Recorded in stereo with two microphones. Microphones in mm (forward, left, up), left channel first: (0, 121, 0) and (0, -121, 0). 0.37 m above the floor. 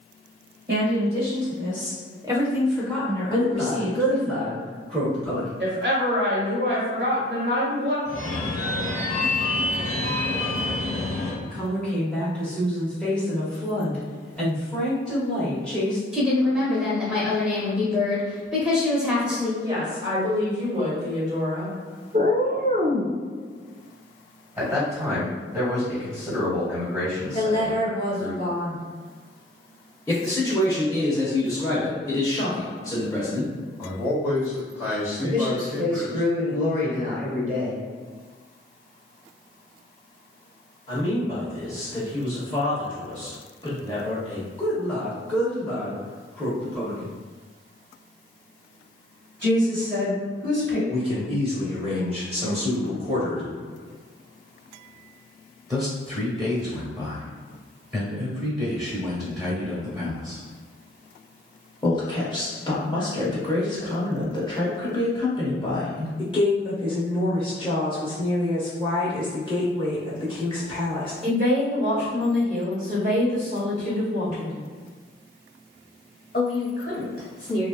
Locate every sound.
0.7 s a woman speaking: 45° right (ahead or behind), 1.4 m; by 4.3 s 40° left (ahead or behind), 1.0 m
3.3 s a man speaking: 5° left (ahead or behind), 1.1 m
5.6 s a woman speaking: 45° right (ahead or behind), 1.6 m
8.1 s a phone ringing: 30° right (ahead or behind), 1.4 m
11.4 s a woman speaking: 5° left (ahead or behind), 1.4 m
16.1 s a woman speaking: 5° right (ahead or behind), 1.1 m
19.6 s a woman speaking: 15° right (ahead or behind), 1.6 m
22.1 s a cat meowing: 40° right (ahead or behind), 0.5 m
24.6 s a man speaking: 10° right (ahead or behind), 2.0 m
27.3 s a woman speaking: 40° left (ahead or behind), 1.7 m
30.1 s a man speaking: 15° left (ahead or behind), 0.9 m
33.8 s a man speaking: 10° right (ahead or behind), 1.6 m
35.2 s a man speaking: 30° right (ahead or behind), 1.1 m
40.9 s a man speaking: 20° left (ahead or behind), 1.0 m
44.6 s a man speaking: 5° left (ahead or behind), 1.2 m
49.4 s a woman speaking: 40° right (ahead or behind), 1.7 m
50.9 s a man speaking: 25° right (ahead or behind), 1.3 m
55.7 s a man speaking: centre (ahead or behind), 1.2 m
61.8 s a woman speaking: 20° left (ahead or behind), 0.8 m
66.2 s a woman speaking: 20° left (ahead or behind), 0.9 m
71.2 s a woman speaking: 35° right (ahead or behind), 1.7 m
76.3 s a woman speaking: 35° left (ahead or behind), 1.5 m